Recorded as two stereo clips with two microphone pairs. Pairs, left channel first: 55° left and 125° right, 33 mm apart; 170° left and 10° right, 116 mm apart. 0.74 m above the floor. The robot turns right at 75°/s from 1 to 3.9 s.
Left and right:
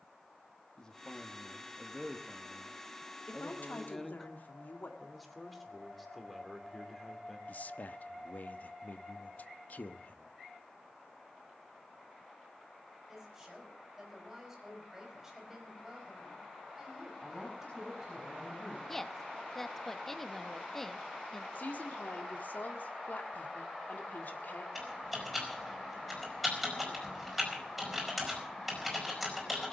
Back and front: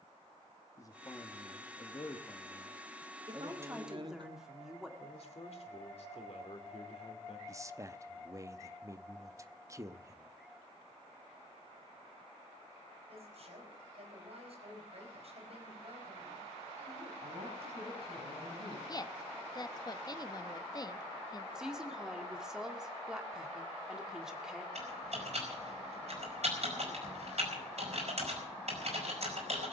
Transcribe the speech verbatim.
It's a fine line, a very fine line. If I I don't know try to any learn from you what. From his first words, the latter appeared to have been. He spat in a way that made me want to kill him. This showed that the wise old crayfish had been brought around by you. I like to put it clear on you. Yes, that's what anyone will think. And season highly with salt, black pepper, and a pinch of cayenne.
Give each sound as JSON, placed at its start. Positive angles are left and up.
{"t": 0.8, "sound": "a man speaking", "azimuth_deg": 120, "distance_m": 1.0}
{"t": 3.3, "sound": "a woman speaking", "azimuth_deg": 25, "distance_m": 1.8}
{"t": 5.0, "sound": "a man speaking", "azimuth_deg": 150, "distance_m": 2.5}
{"t": 7.5, "sound": "a man speaking", "azimuth_deg": 45, "distance_m": 0.6}
{"t": 13.1, "sound": "a woman speaking", "azimuth_deg": -40, "distance_m": 4.5}
{"t": 17.2, "sound": "a woman speaking", "azimuth_deg": -40, "distance_m": 5.0}
{"t": 18.9, "sound": "a woman speaking", "azimuth_deg": 140, "distance_m": 0.7}
{"t": 21.6, "sound": "a woman speaking", "azimuth_deg": 75, "distance_m": 1.6}
{"t": 24.8, "sound": "typing on a keyboard", "azimuth_deg": -30, "distance_m": 5.0}